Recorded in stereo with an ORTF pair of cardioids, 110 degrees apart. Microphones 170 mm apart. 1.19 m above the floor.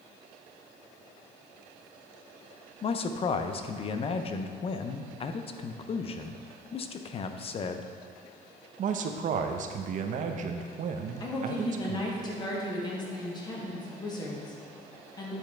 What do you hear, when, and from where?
2.8 s a man speaking: 35° left, 0.5 m
8.8 s a man speaking: 50° right, 0.7 m
11.2 s a woman speaking: 25° left, 1.6 m